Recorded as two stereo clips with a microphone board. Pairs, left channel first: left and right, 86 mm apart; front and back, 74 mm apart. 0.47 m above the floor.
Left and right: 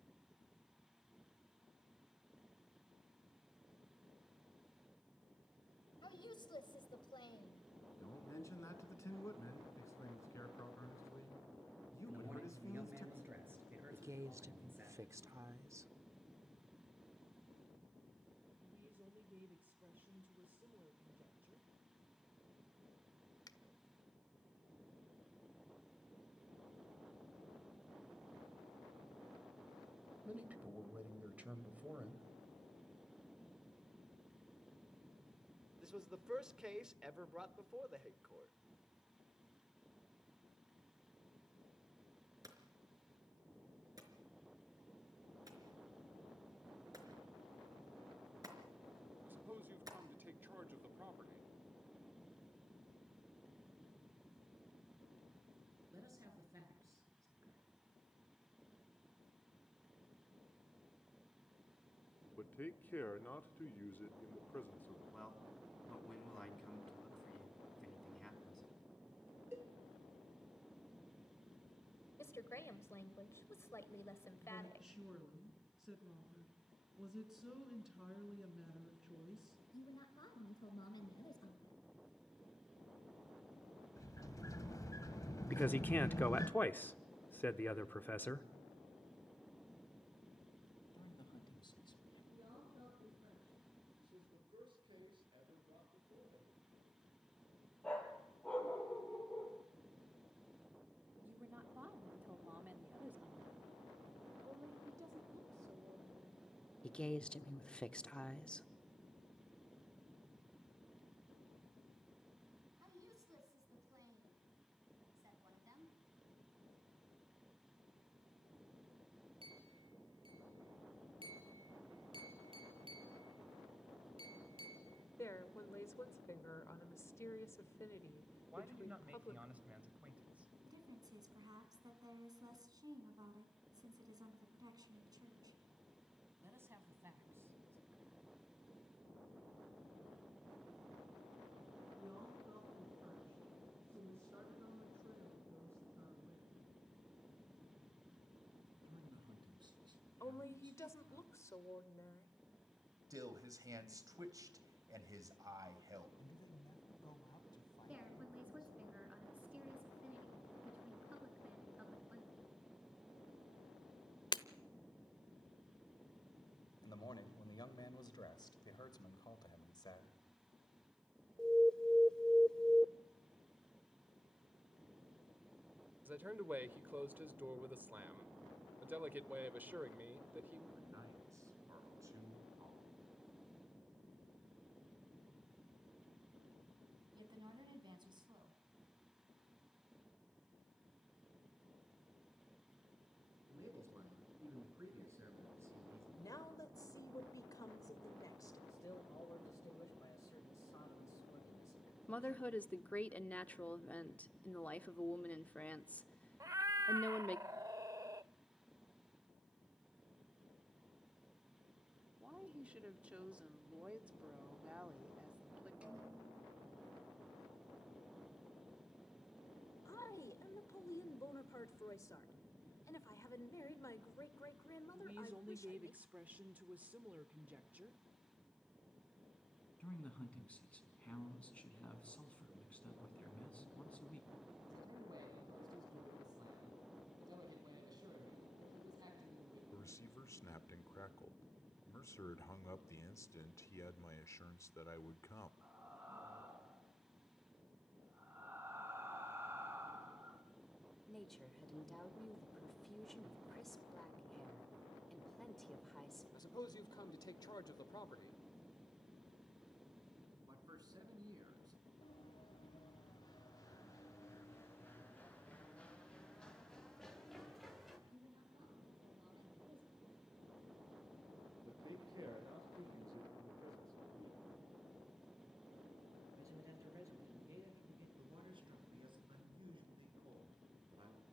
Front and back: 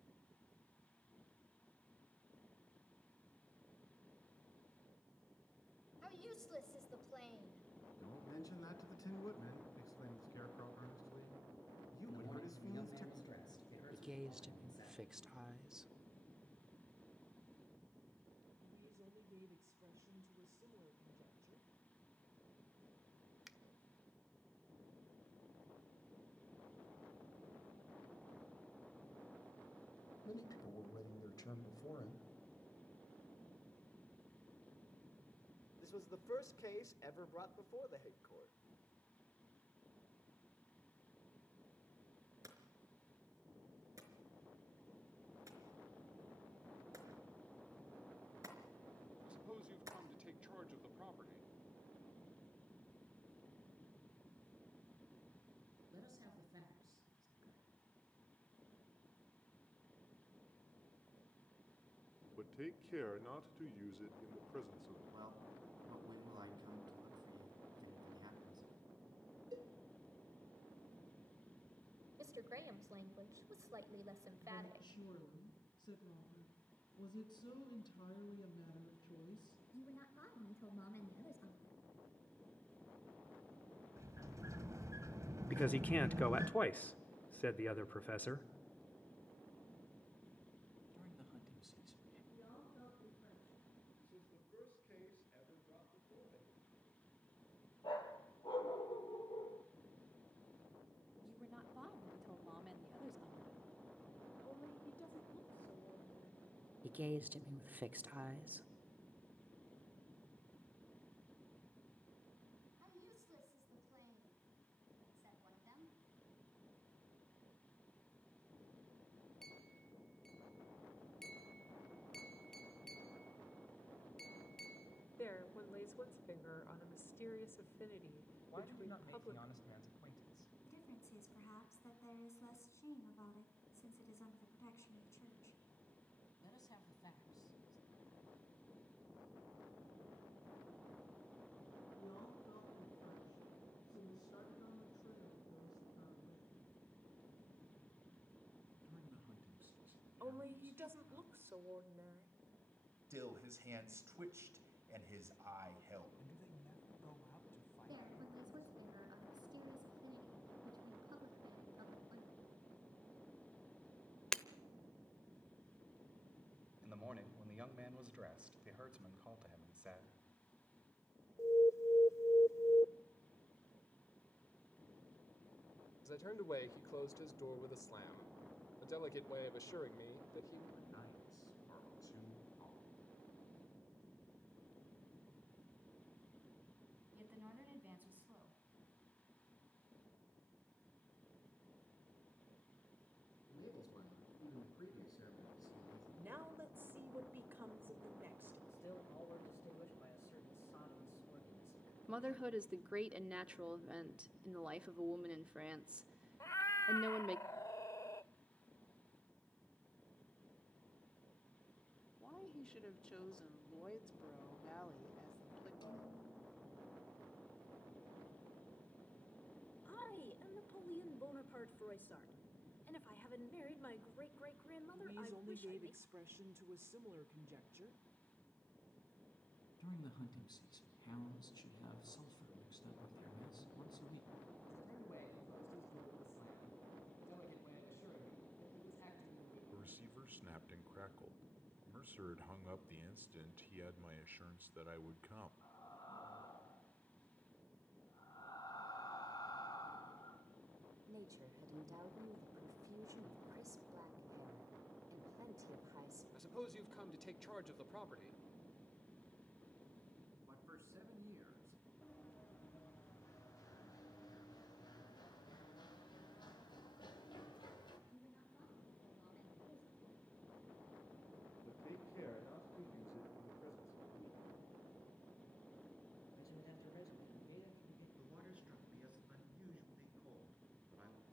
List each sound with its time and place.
6.0 s a woman speaking: 85° left, 2.5 m
8.0 s a man speaking: 35° left, 4.5 m
12.1 s a man speaking: 25° right, 6.5 m
13.9 s a woman speaking: 105° right, 0.8 m
18.6 s a woman speaking: 150° right, 2 m
23.5 s a finger snap: 95° left, 1.5 m
30.2 s a man speaking: 20° right, 2.5 m
35.8 s a man speaking: 10° right, 1.3 m
42.4 s hammering: 135° right, 4 m
49.2 s a man speaking: 125° right, 1.2 m
55.9 s a man speaking: 140° right, 8.5 m
62.4 s a man speaking: 90° left, 0.9 m
65.1 s a man speaking: straight behind, 3.5 m
69.5 s a cowbell: 150° right, 6.5 m
72.2 s a woman speaking: 145° left, 2 m
74.4 s a woman speaking: 5° right, 6.5 m
79.7 s a woman speaking: 55° left, 5 m
84.0 s a sliding door: 135° left, 2.0 m
85.5 s a man speaking: 45° left, 0.8 m
90.9 s a man speaking: 95° left, 3 m
92.3 s a woman speaking: 60° right, 6 m
94.0 s a man speaking: 70° right, 8 m
97.8 s a dog barking: 10° left, 3.5 m
101.2 s a woman speaking: 105° right, 1.0 m
104.4 s a woman speaking: 60° right, 1.1 m
106.8 s a woman speaking: 155° left, 0.8 m
112.8 s a woman speaking: 135° right, 4.5 m
119.4 s a clink: 85° right, 6 m
125.2 s a woman speaking: 45° left, 1.5 m
128.5 s a man speaking: 20° right, 2.5 m
130.7 s a woman speaking: 50° right, 4.5 m
136.4 s a man speaking: 30° right, 3 m
142.0 s a woman speaking: 30° right, 5 m
148.8 s a man speaking: 115° right, 5.5 m
150.2 s a woman speaking: 135° left, 1.9 m
153.1 s a man speaking: 130° right, 3 m
156.2 s a man speaking: 55° left, 3.5 m
157.9 s a woman speaking: 160° right, 5 m
164.3 s breaking glass: 75° left, 0.9 m
166.8 s a man speaking: 105° left, 2.5 m
171.4 s an alarm: 15° left, 0.5 m
176.1 s a man speaking: 25° right, 1.2 m
180.7 s a man speaking: 40° right, 6 m
187.1 s a woman speaking: 115° right, 4 m
193.5 s a man speaking: 35° right, 5.5 m
196.2 s a woman speaking: 125° left, 1.8 m
198.7 s a man speaking: 45° left, 2.5 m
202.1 s a woman speaking: 130° left, 0.8 m
206.4 s a cat meowing: 45° right, 0.5 m
212.2 s a woman speaking: 50° right, 1.1 m
215.8 s a snare drum: 15° right, 4 m
219.8 s a woman speaking: 55° left, 1.8 m
224.9 s a woman speaking: 150° right, 1.0 m
229.8 s a man speaking: 15° left, 5 m
234.7 s a man speaking: 55° right, 3.5 m
239.7 s a man speaking: 125° left, 1.0 m
245.6 s breathing: 30° right, 4 m
251.1 s a woman speaking: 175° left, 2.0 m
256.3 s a man speaking: 85° left, 1.3 m
260.5 s a man speaking: 130° right, 4.5 m
262.0 s running footsteps: 70° left, 4 m; by 268.0 s straight ahead, 7.5 m
268.1 s a woman speaking: 75° right, 9 m
271.6 s a man speaking: 50° right, 8 m
276.3 s a man speaking: 40° right, 10 m
278.2 s a man speaking: 110° right, 6.5 m